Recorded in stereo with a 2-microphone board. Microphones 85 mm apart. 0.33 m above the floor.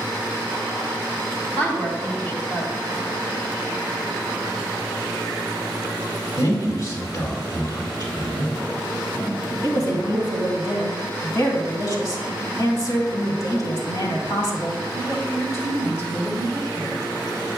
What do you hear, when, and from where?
1.6 s a woman speaking: 20° left (ahead or behind), 2.5 m
6.4 s a man speaking: 50° left (ahead or behind), 1.7 m
9.6 s a woman speaking: 45° left (ahead or behind), 1.5 m
14.9 s a woman speaking: 30° left (ahead or behind), 1.4 m